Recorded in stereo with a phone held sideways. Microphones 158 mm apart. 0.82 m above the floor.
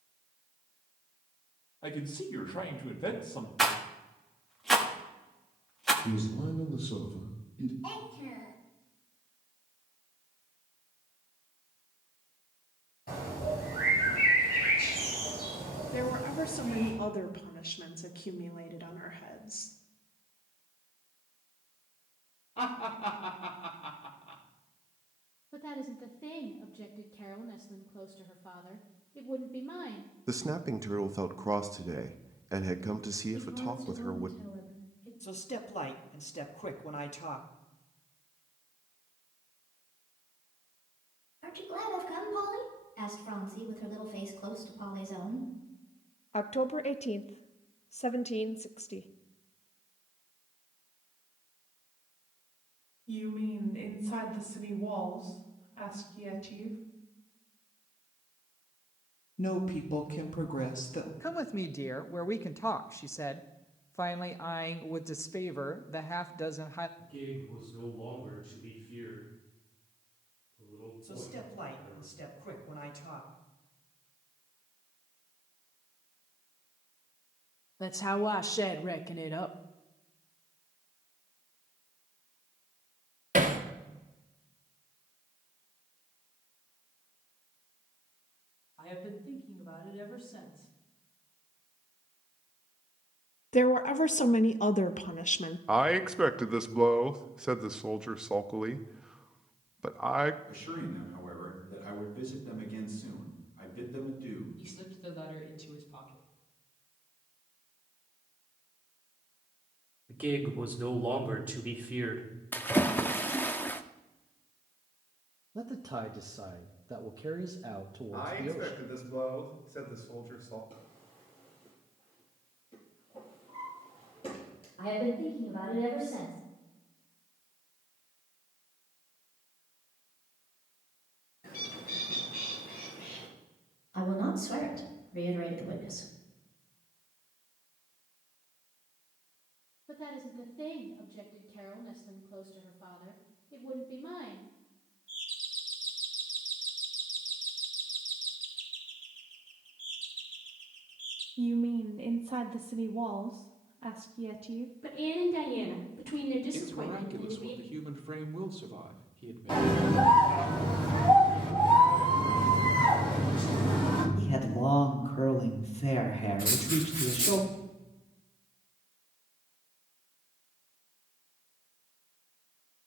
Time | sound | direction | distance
1.8 | a man speaking | 30° left (ahead or behind) | 1.5 m
3.6 | a rattle | centre (ahead or behind) | 1.3 m
6.0 | a man speaking | 45° left (ahead or behind) | 3.5 m
7.8 | a child speaking | 35° left (ahead or behind) | 3.5 m
13.1 | a bird | 85° left | 5 m
15.9 | a woman speaking | 75° left (ahead or behind) | 1.3 m
22.6 | laughter | 45° left (ahead or behind) | 2.5 m
25.5 | a woman speaking | 15° left (ahead or behind) | 1.1 m
30.3 | a man speaking | 20° right (ahead or behind) | 0.6 m
33.3 | a woman speaking | 10° left (ahead or behind) | 3.5 m
35.2 | a man speaking | 45° left (ahead or behind) | 1.1 m
41.4 | a woman speaking | 75° left (ahead or behind) | 5 m
46.3 | a woman speaking | 45° left (ahead or behind) | 0.5 m
53.1 | a woman speaking | 45° left (ahead or behind) | 4 m
59.4 | a woman speaking | 55° left (ahead or behind) | 1.1 m
61.2 | a woman speaking | 15° left (ahead or behind) | 0.5 m
67.0 | a man speaking | 35° left (ahead or behind) | 5 m
71.0 | a man speaking | 75° left (ahead or behind) | 3.5 m
77.8 | a woman speaking | 20° left (ahead or behind) | 0.6 m
83.3 | hammering | 55° right (ahead or behind) | 1.1 m
88.8 | a woman speaking | 35° left (ahead or behind) | 4 m
93.5 | a woman speaking | 50° left (ahead or behind) | 0.5 m
95.7 | a man speaking | 5° right (ahead or behind) | 0.6 m
100.5 | a man speaking | 70° left (ahead or behind) | 5.5 m
104.6 | a woman speaking | 40° left (ahead or behind) | 4 m
110.1 | a man speaking | 10° right (ahead or behind) | 2.0 m
112.5 | a splash | 10° left (ahead or behind) | 0.6 m
115.5 | a man speaking | 25° right (ahead or behind) | 0.8 m
118.1 | a man speaking | 25° left (ahead or behind) | 3.5 m
120.7 | a drawer | 35° left (ahead or behind) | 6 m
124.8 | a woman speaking | 70° left (ahead or behind) | 3.5 m
131.4 | a bird | 80° left | 3.5 m
133.9 | a woman speaking | 75° left (ahead or behind) | 5 m
139.9 | a woman speaking | 25° left (ahead or behind) | 1.8 m
145.1 | a doorbell | 50° right (ahead or behind) | 2 m
151.4 | a woman speaking | 40° right (ahead or behind) | 0.7 m
154.8 | a woman speaking | 70° left (ahead or behind) | 2.5 m
156.5 | a woman speaking | 40° right (ahead or behind) | 1.5 m
159.5 | a scream | 30° left (ahead or behind) | 4 m
164.2 | a man speaking | 45° left (ahead or behind) | 1.4 m
166.4 | writing | 65° left (ahead or behind) | 2 m